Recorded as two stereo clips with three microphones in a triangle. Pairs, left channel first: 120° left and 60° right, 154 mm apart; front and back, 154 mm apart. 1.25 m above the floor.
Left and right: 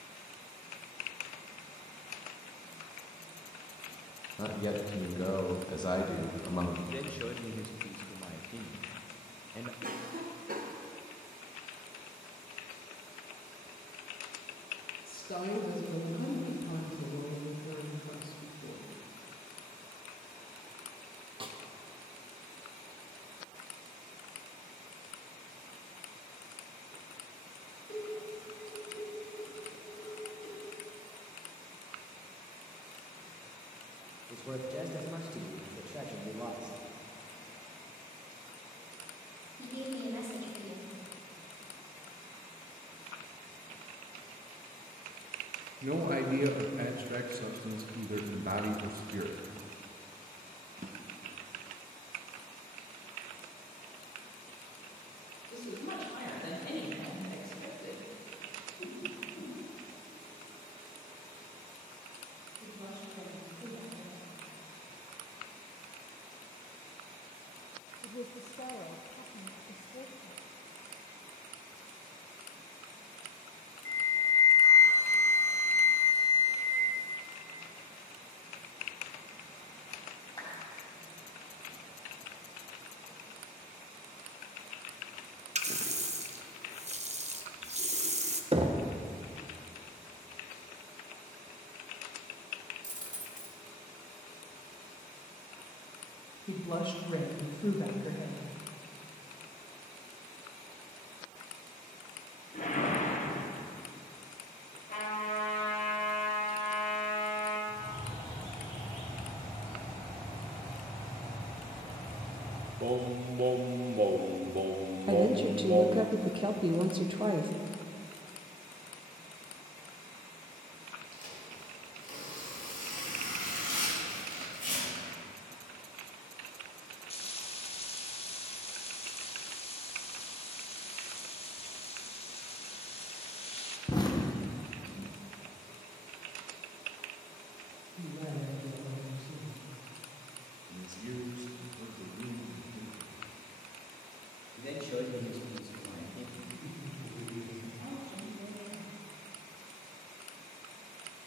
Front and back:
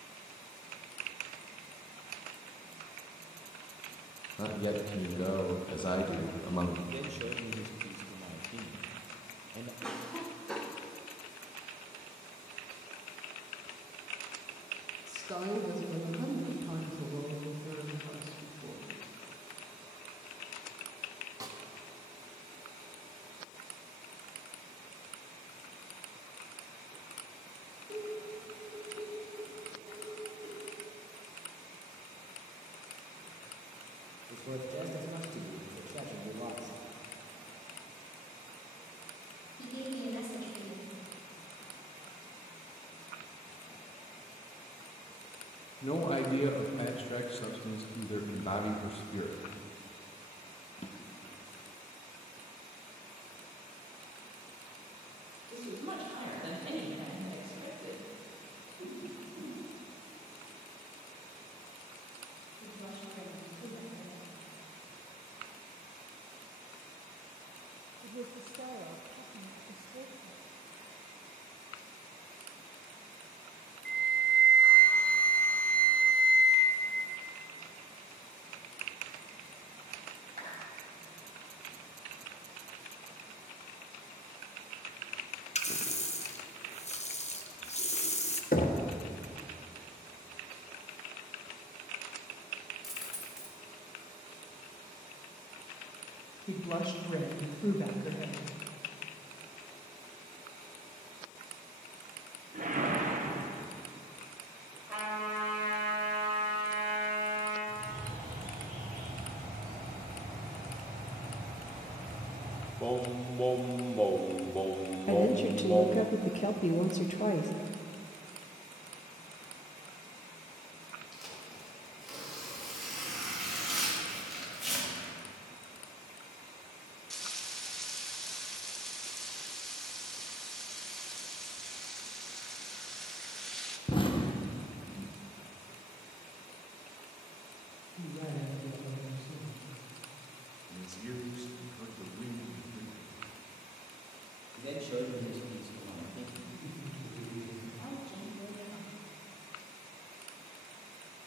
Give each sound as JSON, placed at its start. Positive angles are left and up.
{"t": 4.4, "sound": "a man speaking", "azimuth_deg": 60, "distance_m": 0.8}
{"t": 6.8, "sound": "a man speaking", "azimuth_deg": -160, "distance_m": 0.8}
{"t": 9.8, "sound": "a cough", "azimuth_deg": -85, "distance_m": 0.9}
{"t": 15.1, "sound": "a woman speaking", "azimuth_deg": 115, "distance_m": 1.6}
{"t": 21.4, "sound": "a snare drum", "azimuth_deg": -115, "distance_m": 1.0}
{"t": 27.9, "sound": "dishes clattering", "azimuth_deg": 125, "distance_m": 4.0}
{"t": 34.3, "sound": "a man speaking", "azimuth_deg": -145, "distance_m": 1.3}
{"t": 39.6, "sound": "a woman speaking", "azimuth_deg": 10, "distance_m": 3.0}
{"t": 45.8, "sound": "a man speaking", "azimuth_deg": -45, "distance_m": 1.0}
{"t": 50.8, "sound": "a drawer", "azimuth_deg": -40, "distance_m": 0.9}
{"t": 55.5, "sound": "a woman speaking", "azimuth_deg": 130, "distance_m": 3.5}
{"t": 58.8, "sound": "a whoosh", "azimuth_deg": 145, "distance_m": 4.5}
{"t": 62.6, "sound": "a woman speaking", "azimuth_deg": 0, "distance_m": 5.0}
{"t": 68.0, "sound": "a woman speaking", "azimuth_deg": 165, "distance_m": 0.6}
{"t": 73.8, "sound": "a flute", "azimuth_deg": 70, "distance_m": 1.1}
{"t": 80.4, "sound": "a clap", "azimuth_deg": 180, "distance_m": 3.5}
{"t": 85.5, "sound": "a running tap", "azimuth_deg": -30, "distance_m": 0.6}
{"t": 88.5, "sound": "knocking", "azimuth_deg": -15, "distance_m": 0.7}
{"t": 92.8, "sound": "a dropped coin", "azimuth_deg": -95, "distance_m": 1.7}
{"t": 96.5, "sound": "a woman speaking", "azimuth_deg": 65, "distance_m": 1.3}
{"t": 102.5, "sound": "a whoosh", "azimuth_deg": 155, "distance_m": 0.9}
{"t": 104.9, "sound": "a trumpet", "azimuth_deg": 100, "distance_m": 4.0}
{"t": 107.7, "sound": "a bird", "azimuth_deg": 170, "distance_m": 4.0}
{"t": 112.8, "sound": "singing", "azimuth_deg": -80, "distance_m": 0.7}
{"t": 115.1, "sound": "a woman speaking", "azimuth_deg": -15, "distance_m": 0.9}
{"t": 121.1, "sound": "tearing paper", "azimuth_deg": 90, "distance_m": 2.5}
{"t": 127.1, "sound": "frying", "azimuth_deg": 85, "distance_m": 0.8}
{"t": 133.9, "sound": "an explosion", "azimuth_deg": 60, "distance_m": 0.7}
{"t": 138.0, "sound": "a man speaking", "azimuth_deg": -5, "distance_m": 3.0}
{"t": 140.7, "sound": "a man speaking", "azimuth_deg": -90, "distance_m": 1.5}
{"t": 144.6, "sound": "a man speaking", "azimuth_deg": 125, "distance_m": 2.0}
{"t": 146.3, "sound": "a man speaking", "azimuth_deg": -175, "distance_m": 3.0}
{"t": 147.8, "sound": "a woman speaking", "azimuth_deg": -50, "distance_m": 3.0}